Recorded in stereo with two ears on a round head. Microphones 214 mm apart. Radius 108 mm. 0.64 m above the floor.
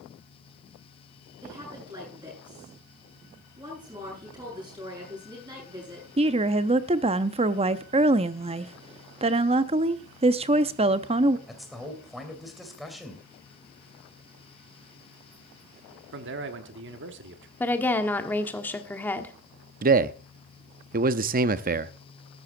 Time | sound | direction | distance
1.4 | a woman speaking | 15° right (ahead or behind) | 9 m
6.2 | a woman speaking | 25° right (ahead or behind) | 0.6 m
11.5 | a man speaking | centre (ahead or behind) | 3 m
16.1 | a man speaking | 50° right (ahead or behind) | 1.1 m
17.6 | a woman speaking | 10° left (ahead or behind) | 1.3 m
19.8 | a man speaking | 35° right (ahead or behind) | 0.6 m